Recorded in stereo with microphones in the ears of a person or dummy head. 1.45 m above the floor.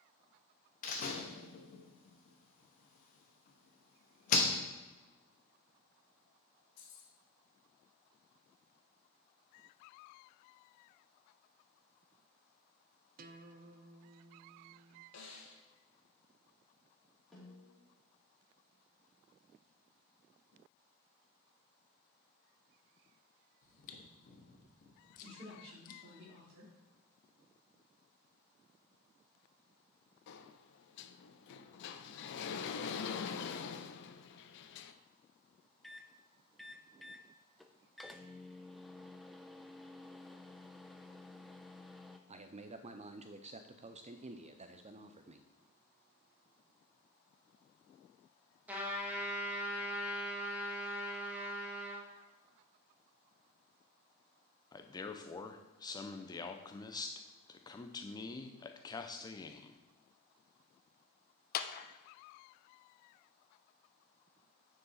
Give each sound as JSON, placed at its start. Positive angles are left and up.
{"t": 0.8, "sound": "a door slam", "side_deg": 45, "distance_m": 1.0}
{"t": 6.8, "sound": "keys jangling", "side_deg": 60, "distance_m": 2.0}
{"t": 13.2, "sound": "a guitar", "side_deg": -50, "distance_m": 0.7}
{"t": 15.1, "sound": "a snare drum", "side_deg": 75, "distance_m": 1.4}
{"t": 17.3, "sound": "a snare drum", "side_deg": 0, "distance_m": 2.5}
{"t": 23.6, "sound": "chewing", "side_deg": 45, "distance_m": 1.2}
{"t": 25.2, "sound": "a man speaking", "side_deg": -40, "distance_m": 3.5}
{"t": 30.3, "sound": "a sliding door", "side_deg": 60, "distance_m": 0.6}
{"t": 35.8, "sound": "a microwave", "side_deg": 0, "distance_m": 0.5}
{"t": 42.3, "sound": "a man speaking", "side_deg": -30, "distance_m": 0.6}
{"t": 48.7, "sound": "a trumpet", "side_deg": -10, "distance_m": 1.4}
{"t": 54.7, "sound": "a man speaking", "side_deg": 20, "distance_m": 0.6}
{"t": 61.5, "sound": "a clap", "side_deg": 50, "distance_m": 0.6}